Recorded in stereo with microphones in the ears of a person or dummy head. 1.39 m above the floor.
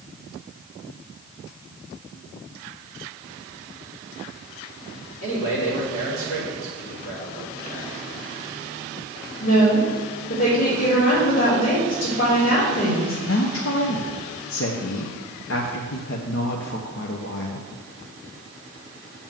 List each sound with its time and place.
5.2 s a man speaking: 45° left (ahead or behind), 4.5 m
9.4 s a woman speaking: 65° left (ahead or behind), 3.5 m
13.2 s a woman speaking: 60° left (ahead or behind), 0.9 m